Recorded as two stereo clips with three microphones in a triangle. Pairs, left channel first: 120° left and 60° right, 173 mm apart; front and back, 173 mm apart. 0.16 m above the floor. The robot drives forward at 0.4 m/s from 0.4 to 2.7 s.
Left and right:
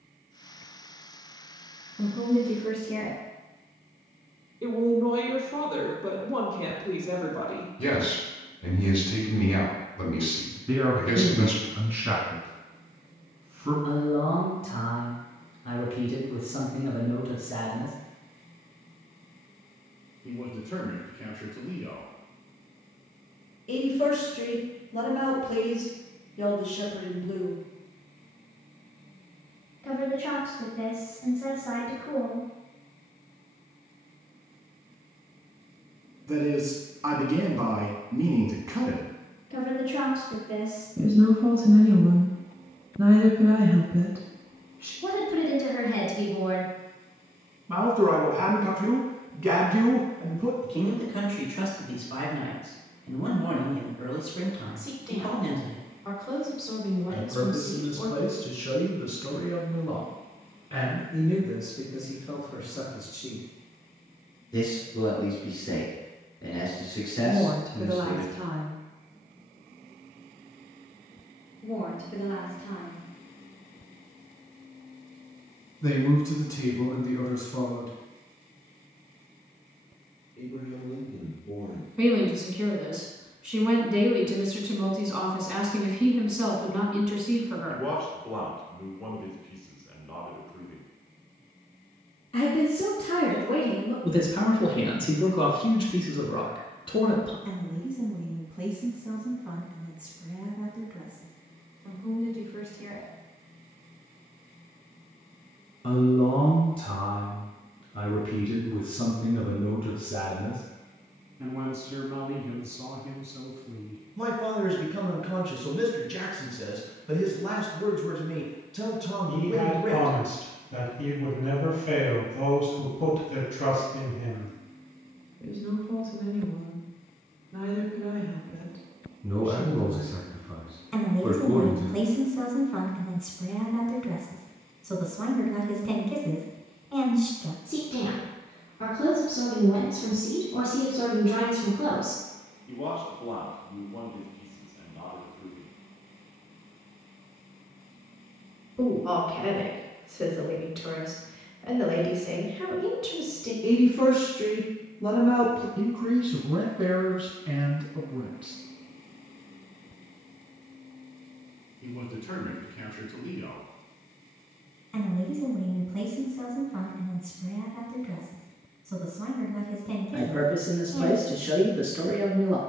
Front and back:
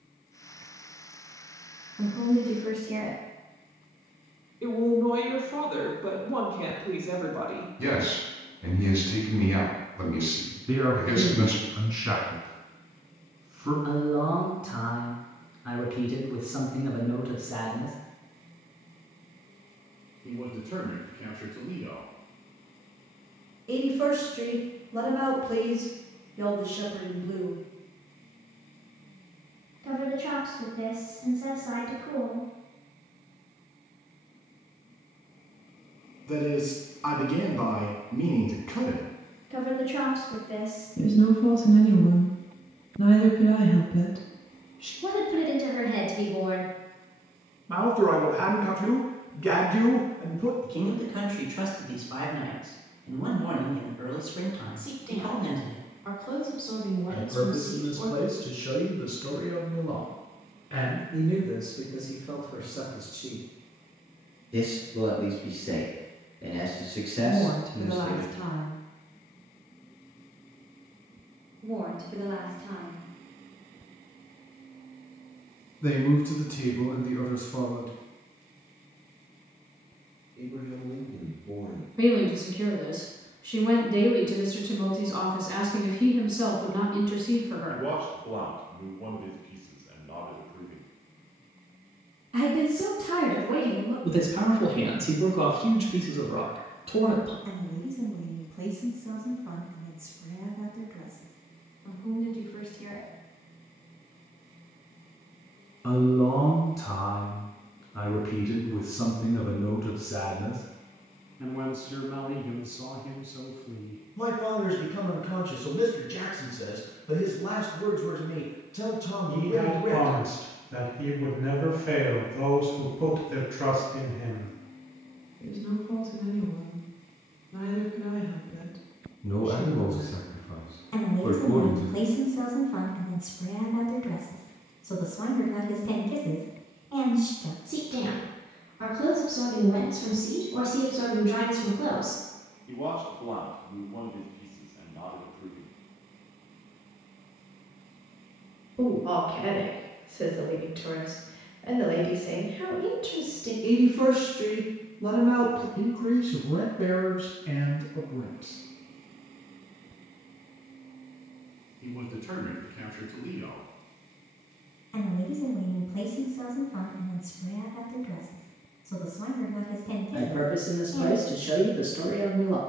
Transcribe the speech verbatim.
When did you first hear it? It will annoy your father, but one can't please everybody. Yes, and he has taken me out. Let me see. They are I guess I must... unshackled. For a long time, I repeated with something of a note of sadness. He was determined to capture Toledo. eighty-first Street. Let him out, please, yelled the shepherd in blue. Cover the chops with this and set aside to cool. That is, I began by meaning to cut it. Cover the chops with this. There's no fault in anyone. Neither could I help it. What had put it into her head to be born? After I will handcuff you, gag you, and put... The king of the country trusted these five knights, and one morning in early springtime, he called them to him. Our clothes-absorbing warnings from sea... I purpose in this place to show you the story of Mulan. And he knew this because he felt her suck his cheek. This will at least be safe. And as to success... Warned for the last time. Warned for the last time. They moved to the table and the others followed. Abraham Lincoln, born. Failing to secure this, she went daily to Mister Tumulty's office asking if he himself would not intercede for her. He watched Blount move one of his pieces and nodded approvingly. I had been so tired of waiting. With his powerful hands, he broke off huge pieces of rock, torn it apart. And the ladies in waiting would place themselves in front and then sprag out their dresses. From whom did you first hear it? A long time, I repeated with something of a note of sadness. And when Sir Malmehan saw him so flee... My father has become unconscious, so Mister Jackson says, but his last words were to me, tell Tom to win the writ. He had promised that he would never fail those who put their trust in him. There's no fault in anyone. Neither could I help it. No she animals are sacrificed. And the ladies in waiting place themselves in front and then sprag out their dresses. So the swineherd got his ten kisses, and sh- Seek damp. Are clothes absorbing wetness from seed, or seed absorbing dryness from clothes? He watched Blount move one of his pieces and nodded approvingly. Ooh, volcanic, says the leading tourist. And the ladies say, how interesting. eighty-first Street. Let him out, please. Increase of rent bearers and of rents. He was determined to capture Toledo. And the ladies in waiting would place themselves in front and then sprag out their dresses. So the swineherd got his ten kisses. I purpose in this place to show you the story of Mulan.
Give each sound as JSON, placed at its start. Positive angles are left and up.
{"t": 2.0, "sound": "a woman speaking", "azimuth_deg": 100, "distance_m": 1.2}
{"t": 4.6, "sound": "a woman speaking", "azimuth_deg": 125, "distance_m": 1.1}
{"t": 7.8, "sound": "a man speaking", "azimuth_deg": 110, "distance_m": 1.4}
{"t": 10.7, "sound": "a man speaking", "azimuth_deg": -130, "distance_m": 2.0}
{"t": 13.8, "sound": "a man speaking", "azimuth_deg": 100, "distance_m": 1.8}
{"t": 20.2, "sound": "a man speaking", "azimuth_deg": 145, "distance_m": 1.3}
{"t": 23.7, "sound": "a woman speaking", "azimuth_deg": 115, "distance_m": 1.5}
{"t": 29.8, "sound": "a woman speaking", "azimuth_deg": -175, "distance_m": 1.3}
{"t": 36.3, "sound": "a man speaking", "azimuth_deg": -80, "distance_m": 1.1}
{"t": 39.5, "sound": "a woman speaking", "azimuth_deg": 140, "distance_m": 1.9}
{"t": 41.0, "sound": "a woman speaking", "azimuth_deg": 5, "distance_m": 1.3}
{"t": 45.0, "sound": "a woman speaking", "azimuth_deg": 170, "distance_m": 1.1}
{"t": 47.7, "sound": "a woman speaking", "azimuth_deg": -125, "distance_m": 1.1}
{"t": 50.6, "sound": "a man speaking", "azimuth_deg": 140, "distance_m": 1.7}
{"t": 54.8, "sound": "a woman speaking", "azimuth_deg": 130, "distance_m": 1.5}
{"t": 57.1, "sound": "a man speaking", "azimuth_deg": 70, "distance_m": 1.7}
{"t": 61.1, "sound": "a man speaking", "azimuth_deg": 150, "distance_m": 1.2}
{"t": 64.5, "sound": "a man speaking", "azimuth_deg": 170, "distance_m": 2.0}
{"t": 67.2, "sound": "a woman speaking", "azimuth_deg": -20, "distance_m": 1.1}
{"t": 71.6, "sound": "a woman speaking", "azimuth_deg": 130, "distance_m": 1.8}
{"t": 75.8, "sound": "a man speaking", "azimuth_deg": 70, "distance_m": 1.2}
{"t": 80.4, "sound": "a man speaking", "azimuth_deg": 120, "distance_m": 1.4}
{"t": 82.0, "sound": "a woman speaking", "azimuth_deg": -140, "distance_m": 1.2}
{"t": 87.7, "sound": "a man speaking", "azimuth_deg": -155, "distance_m": 1.4}
{"t": 92.3, "sound": "a woman speaking", "azimuth_deg": 155, "distance_m": 1.4}
{"t": 94.0, "sound": "a man speaking", "azimuth_deg": 160, "distance_m": 1.3}
{"t": 97.5, "sound": "a woman speaking", "azimuth_deg": -135, "distance_m": 1.1}
{"t": 101.8, "sound": "a woman speaking", "azimuth_deg": 75, "distance_m": 1.2}
{"t": 105.8, "sound": "a man speaking", "azimuth_deg": 85, "distance_m": 1.3}
{"t": 111.4, "sound": "a man speaking", "azimuth_deg": -115, "distance_m": 1.6}
{"t": 114.2, "sound": "a man speaking", "azimuth_deg": 35, "distance_m": 1.3}
{"t": 119.3, "sound": "a man speaking", "azimuth_deg": 115, "distance_m": 1.8}
{"t": 125.4, "sound": "a woman speaking", "azimuth_deg": 70, "distance_m": 1.1}
{"t": 129.2, "sound": "a man speaking", "azimuth_deg": -10, "distance_m": 1.4}
{"t": 130.9, "sound": "a woman speaking", "azimuth_deg": 35, "distance_m": 1.1}
{"t": 137.7, "sound": "a woman speaking", "azimuth_deg": 145, "distance_m": 1.8}
{"t": 142.7, "sound": "a man speaking", "azimuth_deg": 160, "distance_m": 1.8}
{"t": 148.8, "sound": "a woman speaking", "azimuth_deg": -150, "distance_m": 1.4}
{"t": 153.6, "sound": "a woman speaking", "azimuth_deg": 150, "distance_m": 1.8}
{"t": 155.8, "sound": "a man speaking", "azimuth_deg": 15, "distance_m": 1.2}
{"t": 161.8, "sound": "a man speaking", "azimuth_deg": 115, "distance_m": 1.4}
{"t": 164.9, "sound": "a woman speaking", "azimuth_deg": 40, "distance_m": 1.4}
{"t": 170.1, "sound": "a man speaking", "azimuth_deg": -120, "distance_m": 1.5}